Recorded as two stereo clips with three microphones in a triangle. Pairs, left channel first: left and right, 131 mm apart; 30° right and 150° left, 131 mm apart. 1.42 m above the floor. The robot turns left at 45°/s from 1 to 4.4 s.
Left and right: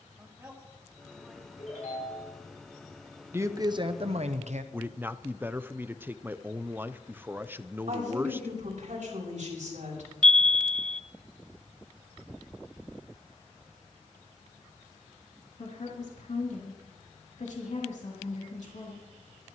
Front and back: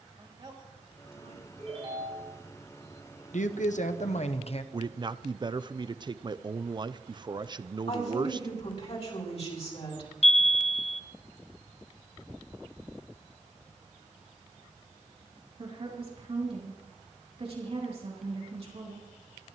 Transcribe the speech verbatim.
Duke is at the mining camp. Would it not be better for me to take my own life before I should know the I worst? I think of you perpetually, she said. Her heart was pounding, but she had herself under control.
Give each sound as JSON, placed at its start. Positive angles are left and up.
{"t": 0.2, "sound": "a woman speaking", "azimuth_deg": -155, "distance_m": 2.5}
{"t": 1.6, "sound": "a ringtone", "azimuth_deg": 115, "distance_m": 9.0}
{"t": 3.3, "sound": "a man speaking", "azimuth_deg": -20, "distance_m": 0.9}
{"t": 4.7, "sound": "a man speaking", "azimuth_deg": -160, "distance_m": 0.5}
{"t": 7.9, "sound": "a woman speaking", "azimuth_deg": -65, "distance_m": 6.0}
{"t": 10.2, "sound": "a chime", "azimuth_deg": 5, "distance_m": 0.7}
{"t": 15.6, "sound": "a woman speaking", "azimuth_deg": 110, "distance_m": 3.0}